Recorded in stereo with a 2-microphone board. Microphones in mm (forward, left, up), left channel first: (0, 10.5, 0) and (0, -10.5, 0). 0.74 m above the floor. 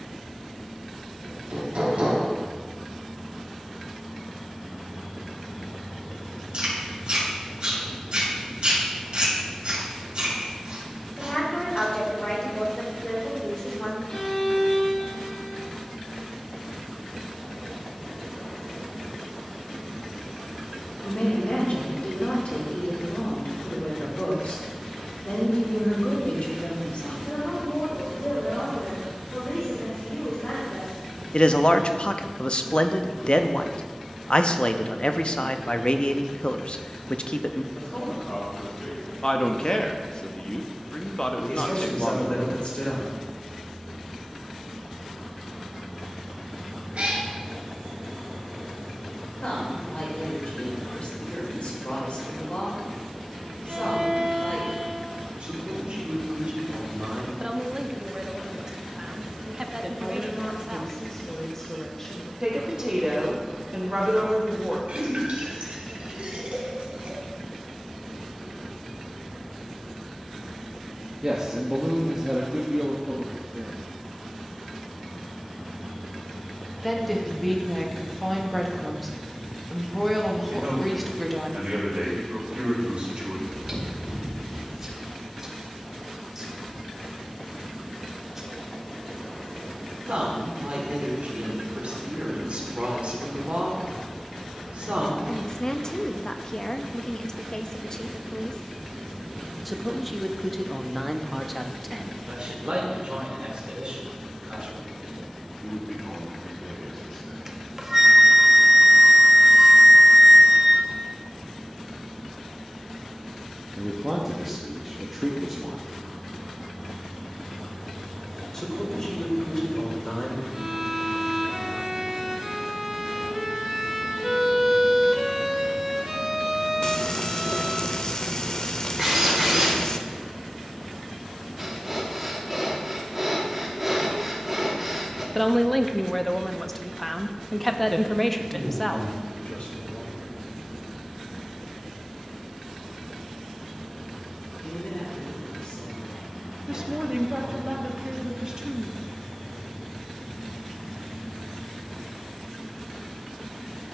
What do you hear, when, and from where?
1.2 s hammering: 75° right (ahead or behind), 3.5 m
6.5 s chewing: 45° right (ahead or behind), 3.5 m
11.2 s a woman speaking: 30° left (ahead or behind), 2.5 m
14.1 s a violin: 30° left (ahead or behind), 1.2 m
21.0 s a woman speaking: 65° left (ahead or behind), 2.5 m
27.2 s a woman speaking: 60° left (ahead or behind), 2.5 m
31.3 s a man speaking: 45° left (ahead or behind), 0.5 m
37.7 s a man speaking: 45° left (ahead or behind), 1.8 m
39.2 s a man speaking: 30° left (ahead or behind), 0.7 m
41.5 s a man speaking: 55° left (ahead or behind), 2.5 m
47.0 s a cat meowing: 60° right (ahead or behind), 1.8 m
49.4 s a woman speaking: 70° left (ahead or behind), 3.5 m
53.6 s a violin: 35° right (ahead or behind), 1.3 m
55.4 s a man speaking: 75° right (ahead or behind), 3.5 m
57.4 s a woman speaking: 35° right (ahead or behind), 0.8 m
60.0 s a woman speaking: 15° left (ahead or behind), 0.7 m
62.4 s a woman speaking: 35° right (ahead or behind), 2.5 m
64.9 s a splash: 65° right (ahead or behind), 1.9 m
71.2 s a man speaking: 30° right (ahead or behind), 0.8 m
76.8 s a woman speaking: 5° right (ahead or behind), 1.0 m
80.5 s a man speaking: 70° right (ahead or behind), 3.5 m
83.5 s chewing: 20° right (ahead or behind), 2.5 m
90.1 s a woman speaking: 75° right (ahead or behind), 2 m
95.3 s a woman speaking: 20° left (ahead or behind), 0.5 m
99.7 s a man speaking: 5° right (ahead or behind), 0.6 m
102.3 s a man speaking: 55° right (ahead or behind), 2.0 m
105.6 s a man speaking: 5° left (ahead or behind), 2.0 m
107.5 s a flute: 20° right (ahead or behind), 0.6 m
113.8 s a man speaking: 10° right (ahead or behind), 0.8 m
118.5 s a man speaking: 25° left (ahead or behind), 1.9 m
120.5 s a violin: 20° right (ahead or behind), 0.7 m
126.8 s frying: 40° left (ahead or behind), 0.5 m
129.0 s a drill: 20° right (ahead or behind), 2.5 m
131.6 s breathing: 15° right (ahead or behind), 1.2 m
135.3 s a woman speaking: centre (ahead or behind), 0.5 m
138.5 s a man speaking: 75° left (ahead or behind), 1.9 m
144.6 s a man speaking: 70° left (ahead or behind), 2.0 m
146.7 s a woman speaking: 35° right (ahead or behind), 0.9 m